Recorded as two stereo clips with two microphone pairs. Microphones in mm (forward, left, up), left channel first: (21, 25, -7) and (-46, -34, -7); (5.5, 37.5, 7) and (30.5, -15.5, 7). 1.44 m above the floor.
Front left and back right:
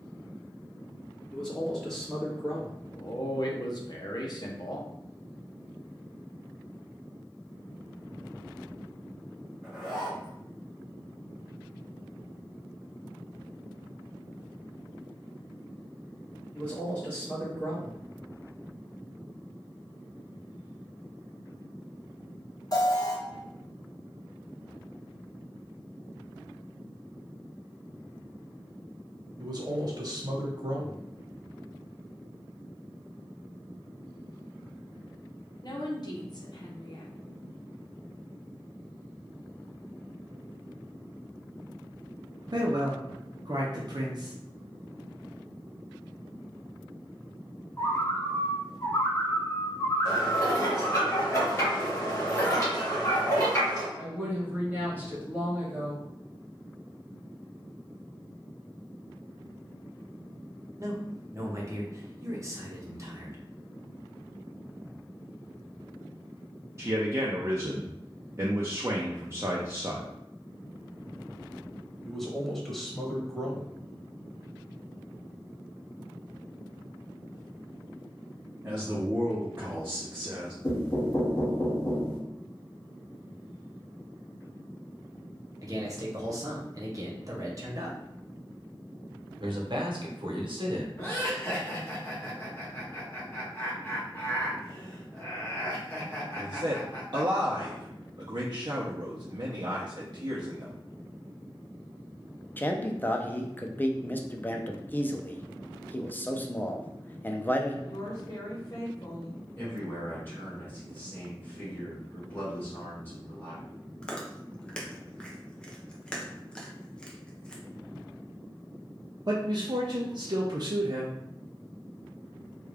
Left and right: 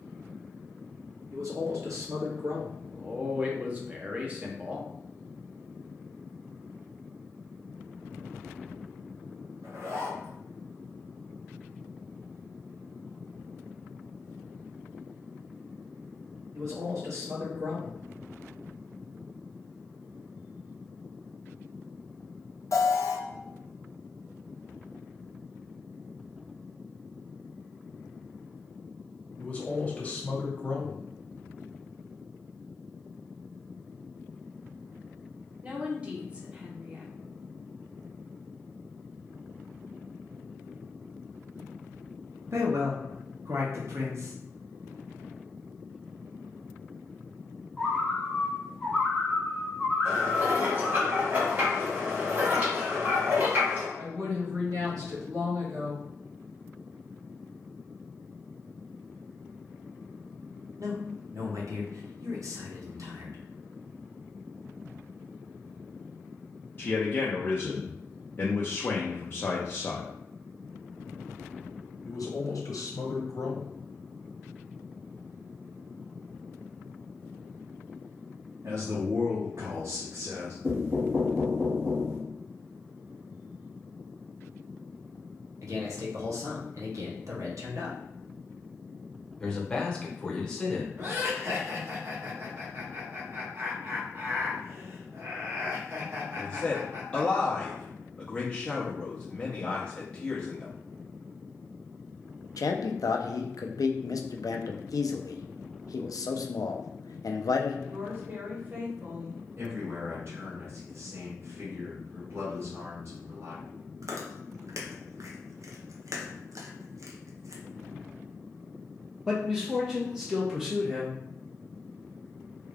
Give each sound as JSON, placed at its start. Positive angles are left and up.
{"t": 1.3, "sound": "a man speaking", "azimuth_deg": -45, "distance_m": 1.8}
{"t": 2.9, "sound": "a man speaking", "azimuth_deg": 0, "distance_m": 0.7}
{"t": 9.6, "sound": "a zipper", "azimuth_deg": -55, "distance_m": 1.4}
{"t": 16.5, "sound": "a man speaking", "azimuth_deg": -35, "distance_m": 1.1}
{"t": 22.7, "sound": "an alarm", "azimuth_deg": 90, "distance_m": 0.8}
{"t": 29.4, "sound": "a man speaking", "azimuth_deg": 180, "distance_m": 1.1}
{"t": 35.6, "sound": "a woman speaking", "azimuth_deg": 0, "distance_m": 0.9}
{"t": 42.5, "sound": "a man speaking", "azimuth_deg": -100, "distance_m": 0.7}
{"t": 47.8, "sound": "a bird", "azimuth_deg": 40, "distance_m": 0.7}
{"t": 50.0, "sound": "dishes clattering", "azimuth_deg": -15, "distance_m": 1.7}
{"t": 54.0, "sound": "a woman speaking", "azimuth_deg": -70, "distance_m": 1.6}
{"t": 60.8, "sound": "a man speaking", "azimuth_deg": -85, "distance_m": 0.9}
{"t": 66.8, "sound": "a man speaking", "azimuth_deg": 165, "distance_m": 0.5}
{"t": 72.0, "sound": "a man speaking", "azimuth_deg": 130, "distance_m": 0.9}
{"t": 78.6, "sound": "a man speaking", "azimuth_deg": -80, "distance_m": 0.9}
{"t": 80.6, "sound": "knocking", "azimuth_deg": -15, "distance_m": 2.0}
{"t": 85.6, "sound": "a man speaking", "azimuth_deg": -90, "distance_m": 1.1}
{"t": 89.4, "sound": "a man speaking", "azimuth_deg": -170, "distance_m": 1.0}
{"t": 91.0, "sound": "laughter", "azimuth_deg": -25, "distance_m": 1.7}
{"t": 96.4, "sound": "a man speaking", "azimuth_deg": -170, "distance_m": 0.6}
{"t": 102.6, "sound": "a man speaking", "azimuth_deg": 110, "distance_m": 0.5}
{"t": 107.9, "sound": "a woman speaking", "azimuth_deg": -5, "distance_m": 1.3}
{"t": 109.6, "sound": "a man speaking", "azimuth_deg": -25, "distance_m": 1.7}
{"t": 114.0, "sound": "chewing", "azimuth_deg": -40, "distance_m": 0.6}
{"t": 119.3, "sound": "a man speaking", "azimuth_deg": -150, "distance_m": 0.5}